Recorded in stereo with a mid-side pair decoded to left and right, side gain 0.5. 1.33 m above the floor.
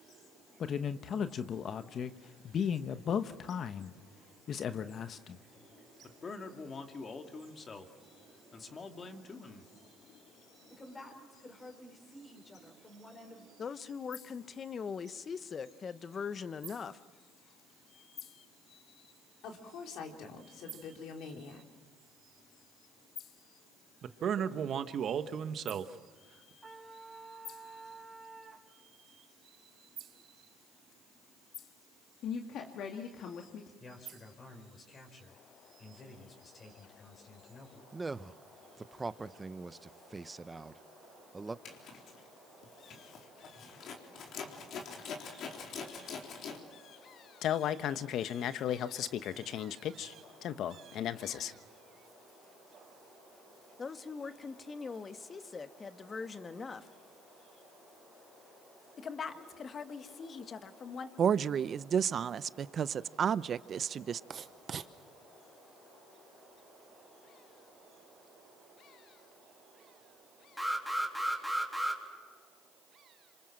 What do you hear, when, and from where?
0.6 s a man speaking: 50° left, 1.1 m
6.0 s a man speaking: 35° left, 3 m
10.7 s a woman speaking: 25° left, 5 m
13.6 s a woman speaking: 40° left, 1.1 m
19.4 s a woman speaking: 70° left, 4 m
24.0 s a man speaking: 55° right, 1.5 m
26.6 s a trumpet: 20° right, 4.5 m
32.2 s a woman speaking: 65° left, 2 m
33.8 s a man speaking: 40° left, 5 m
37.9 s a man speaking: 20° right, 0.9 m
41.6 s a zipper: 60° left, 4 m
47.4 s a man speaking: 65° left, 1.1 m
53.8 s a woman speaking: 30° left, 1.6 m
59.0 s a woman speaking: 45° left, 1.9 m
61.2 s a woman speaking: 45° right, 0.7 m
64.3 s writing: 45° right, 1.1 m
70.6 s an alarm: straight ahead, 3.5 m